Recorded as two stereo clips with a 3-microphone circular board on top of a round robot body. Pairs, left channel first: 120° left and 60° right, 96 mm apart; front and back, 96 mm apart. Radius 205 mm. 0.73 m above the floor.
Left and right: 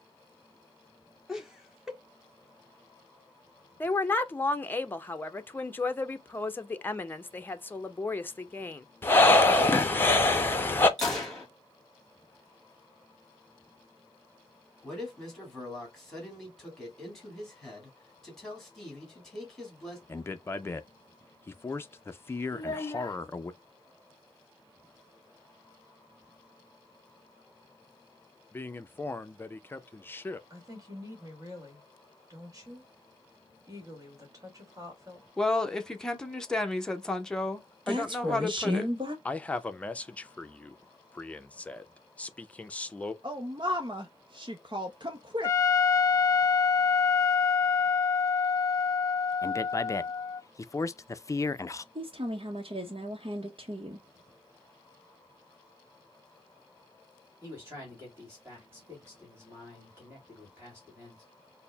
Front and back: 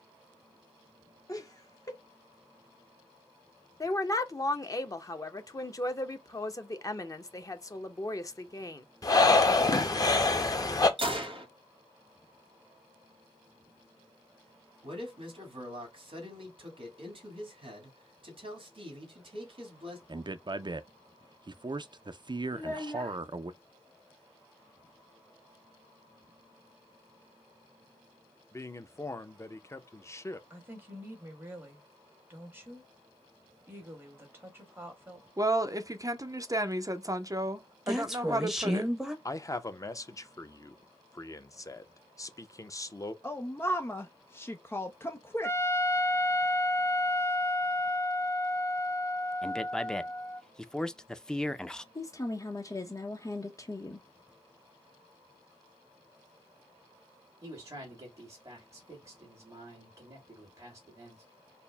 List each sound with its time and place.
1.3 s laughter: 25° left, 1.3 m
3.8 s a woman speaking: 50° left, 0.8 m
9.0 s breathing: 50° left, 0.8 m
11.0 s a gunshot: 155° right, 1.8 m
14.8 s a man speaking: 155° right, 2 m
20.1 s a man speaking: 175° left, 0.5 m
22.5 s a child speaking: 60° left, 1.3 m
28.5 s a man speaking: 55° left, 0.7 m
30.5 s a woman speaking: 115° right, 1.7 m
35.4 s a woman speaking: 160° right, 0.8 m
37.9 s a woman speaking: 95° right, 1.3 m
39.2 s a man speaking: 45° left, 0.8 m
43.2 s a woman speaking: 60° right, 0.7 m
45.4 s a trumpet: 65° left, 0.5 m
49.4 s a man speaking: 80° left, 0.6 m
52.0 s a woman speaking: 55° right, 0.9 m
57.4 s a man speaking: 125° right, 2.0 m